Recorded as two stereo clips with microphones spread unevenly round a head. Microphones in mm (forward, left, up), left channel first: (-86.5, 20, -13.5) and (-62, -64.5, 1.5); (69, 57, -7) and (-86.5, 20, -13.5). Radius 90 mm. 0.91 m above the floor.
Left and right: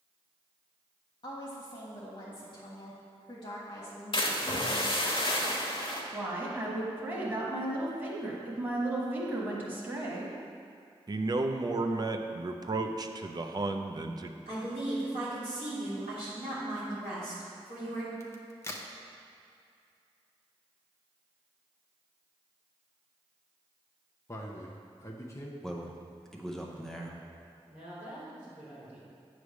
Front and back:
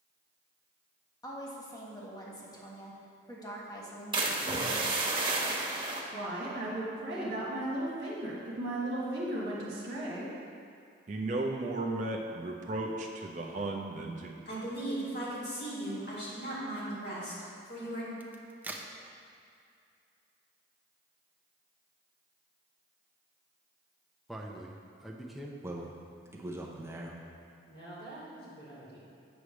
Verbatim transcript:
Always the same little one, said Tonya, her dark eyes illuminated curiously. Why, I would pray about my little finger, if my little finger went astray. He no more met reproach to the Hun than to... I believe if I could see you, I should not mind the rest, for you are... Finally, I became... Well, it was up in there. Now that is a good idea.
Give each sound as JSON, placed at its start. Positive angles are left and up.
{"t": 1.2, "sound": "a woman speaking", "azimuth_deg": 80, "distance_m": 1.5}
{"t": 4.1, "sound": "a splash", "azimuth_deg": 135, "distance_m": 1.0}
{"t": 6.1, "sound": "a woman speaking", "azimuth_deg": -145, "distance_m": 1.4}
{"t": 11.1, "sound": "a man speaking", "azimuth_deg": -120, "distance_m": 0.5}
{"t": 14.4, "sound": "a woman speaking", "azimuth_deg": -25, "distance_m": 2.5}
{"t": 18.2, "sound": "a crack", "azimuth_deg": 120, "distance_m": 0.5}
{"t": 24.3, "sound": "a man speaking", "azimuth_deg": 105, "distance_m": 0.6}
{"t": 25.6, "sound": "a man speaking", "azimuth_deg": 155, "distance_m": 0.7}
{"t": 27.7, "sound": "a woman speaking", "azimuth_deg": -30, "distance_m": 2.5}